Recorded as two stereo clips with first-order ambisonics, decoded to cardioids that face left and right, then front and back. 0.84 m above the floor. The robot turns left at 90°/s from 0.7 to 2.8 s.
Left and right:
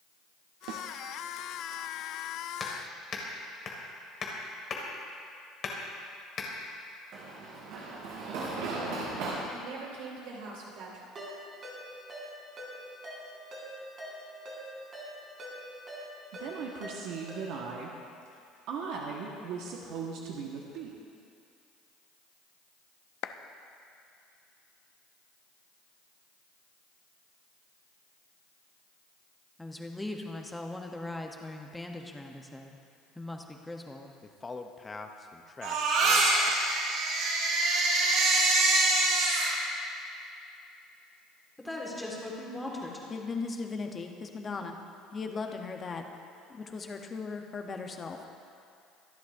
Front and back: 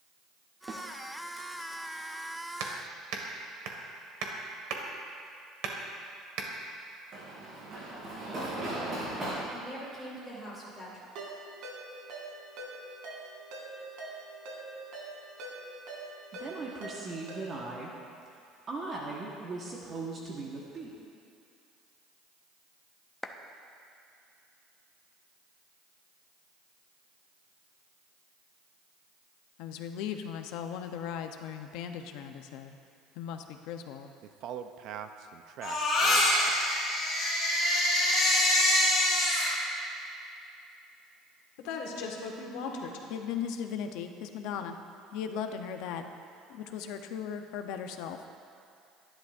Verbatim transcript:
Then I perceived that I, I was supposed to be the thief. I was relieved when I saw one of the rides wearing a bandage around his head. It must be Griswold. They followed paths and tracks. But that is just what we wanted. He had been his divinity, his Madonna. He had loved in her that, which was her truer, her better self.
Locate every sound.
0.7 s a snare drum: 100° right, 1.0 m; by 0.8 s 115° right, 1.0 m
2.6 s hammering: 170° left, 2.0 m; by 6.5 s 150° left, 2.0 m
7.1 s running footsteps: 130° right, 4 m; by 9.4 s 105° right, 6 m
9.5 s a woman speaking: 90° right, 4.5 m
11.2 s a ringtone: 155° right, 3 m
16.3 s a woman speaking: 115° right, 1.4 m
23.2 s a clap: 80° left, 0.6 m
29.6 s a woman speaking: 5° left, 0.9 m
34.2 s a man speaking: 165° left, 0.7 m
35.6 s a baby crying: 65° right, 4.5 m
41.6 s a woman speaking: 5° left, 2.0 m
43.1 s a woman speaking: 20° left, 0.9 m